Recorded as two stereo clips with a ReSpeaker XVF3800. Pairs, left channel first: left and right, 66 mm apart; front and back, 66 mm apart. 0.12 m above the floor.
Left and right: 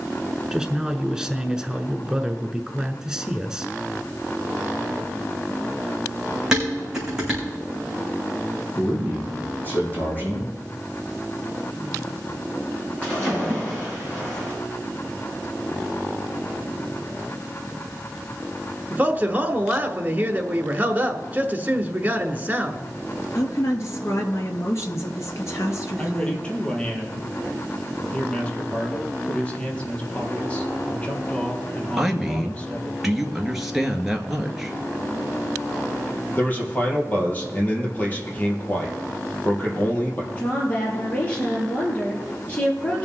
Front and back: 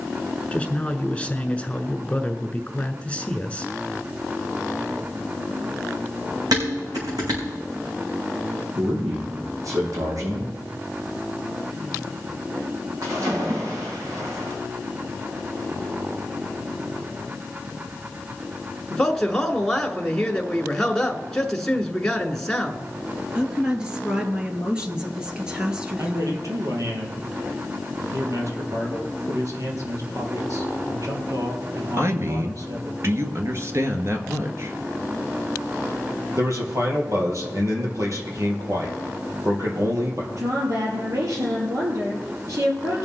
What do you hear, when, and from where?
0.5 s a man speaking: 25° right, 1.1 m
6.5 s dishes clattering: 170° right, 5 m
8.8 s a man speaking: 150° left, 5.5 m
13.0 s a splash: 160° left, 6 m
18.9 s a man speaking: 75° right, 1.1 m
23.4 s a woman speaking: 110° left, 2.5 m
26.0 s a man speaking: 160° left, 3.5 m
32.0 s a man speaking: 175° right, 1.6 m
36.4 s a man speaking: 150° left, 3.5 m
40.3 s a woman speaking: 155° left, 3 m